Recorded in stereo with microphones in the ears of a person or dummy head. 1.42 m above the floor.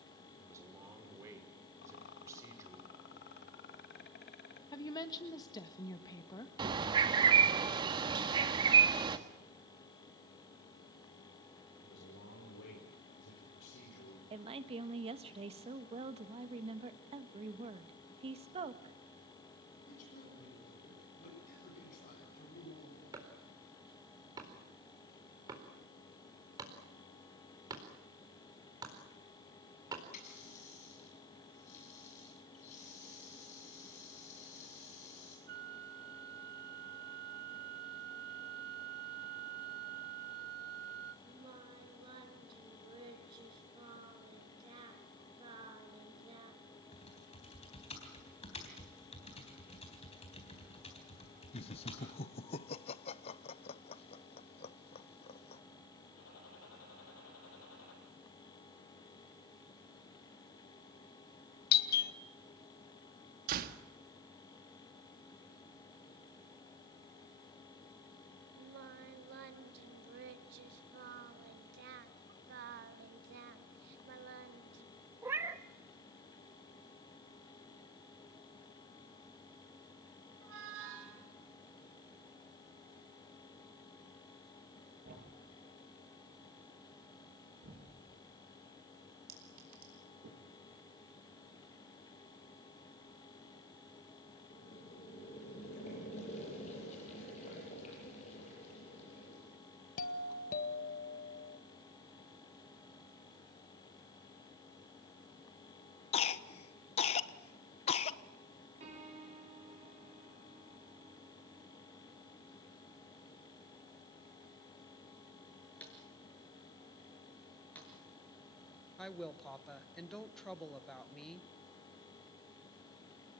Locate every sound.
0.4 s a man speaking: 15° right (ahead or behind), 6 m
1.8 s a rattle: 55° left (ahead or behind), 1.4 m
4.7 s a woman speaking: 25° left (ahead or behind), 1.3 m
6.6 s a bird: 25° right (ahead or behind), 1.4 m
11.8 s a man speaking: 75° left (ahead or behind), 5 m
14.3 s a woman speaking: 30° right (ahead or behind), 1.5 m
19.8 s a man speaking: 40° left (ahead or behind), 10 m
23.1 s chopping: 20° right (ahead or behind), 4 m
30.1 s a running tap: 40° left (ahead or behind), 8 m
35.5 s a flute: 60° right (ahead or behind), 2.5 m
41.2 s singing: 25° right (ahead or behind), 3.5 m
46.9 s typing on a keyboard: 30° left (ahead or behind), 3.5 m
51.5 s laughter: 35° left (ahead or behind), 0.8 m
56.2 s a gunshot: 80° left, 9 m
61.7 s a doorbell: 55° left (ahead or behind), 1.4 m
63.5 s a door slam: 50° right (ahead or behind), 1.8 m
68.6 s singing: 60° right (ahead or behind), 1.5 m
75.2 s a cat meowing: 15° right (ahead or behind), 0.9 m
80.3 s a squeak: 75° right (ahead or behind), 5 m
85.0 s a thud: 50° right (ahead or behind), 7 m
89.3 s a clink: 50° right (ahead or behind), 3.5 m
94.5 s boiling: 40° left (ahead or behind), 8.5 m
100.0 s a doorbell: 50° left (ahead or behind), 1.7 m
106.1 s a cough: 35° left (ahead or behind), 1.4 m
108.8 s a piano: 40° right (ahead or behind), 8 m
115.8 s a drawer: 5° left (ahead or behind), 5.5 m
119.0 s a woman speaking: 5° left (ahead or behind), 1.2 m